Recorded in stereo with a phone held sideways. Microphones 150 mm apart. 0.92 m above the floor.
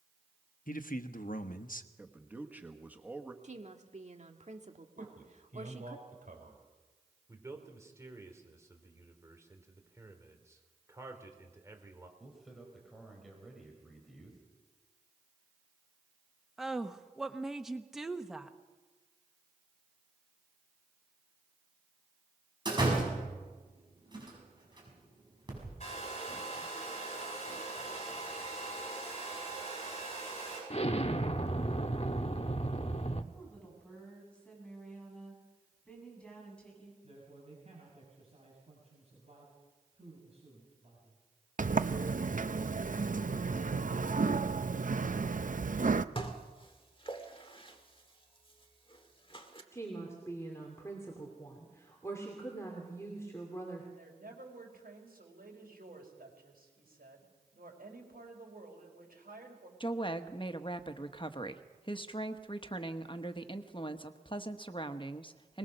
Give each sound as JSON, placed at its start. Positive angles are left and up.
{"t": 0.7, "sound": "a man speaking", "side_deg": 65, "distance_m": 1.0}
{"t": 2.0, "sound": "a man speaking", "side_deg": -10, "distance_m": 1.6}
{"t": 3.4, "sound": "a woman speaking", "side_deg": -50, "distance_m": 1.8}
{"t": 5.0, "sound": "a man speaking", "side_deg": -65, "distance_m": 4.5}
{"t": 7.3, "sound": "a man speaking", "side_deg": -20, "distance_m": 3.0}
{"t": 12.2, "sound": "a man speaking", "side_deg": 0, "distance_m": 4.0}
{"t": 16.6, "sound": "a woman speaking", "side_deg": -5, "distance_m": 1.0}
{"t": 22.6, "sound": "a door slam", "side_deg": -30, "distance_m": 6.5}
{"t": 25.8, "sound": "a hair dryer", "side_deg": 45, "distance_m": 8.0}
{"t": 30.7, "sound": "an explosion", "side_deg": 45, "distance_m": 1.0}
{"t": 33.3, "sound": "a woman speaking", "side_deg": 5, "distance_m": 8.0}
{"t": 37.0, "sound": "a man speaking", "side_deg": -45, "distance_m": 6.0}
{"t": 41.6, "sound": "a sliding door", "side_deg": -60, "distance_m": 0.6}
{"t": 46.1, "sound": "dishes clattering", "side_deg": 35, "distance_m": 1.7}
{"t": 49.7, "sound": "a woman speaking", "side_deg": 20, "distance_m": 3.0}
{"t": 54.0, "sound": "a woman speaking", "side_deg": -80, "distance_m": 5.0}
{"t": 59.8, "sound": "a woman speaking", "side_deg": 35, "distance_m": 1.1}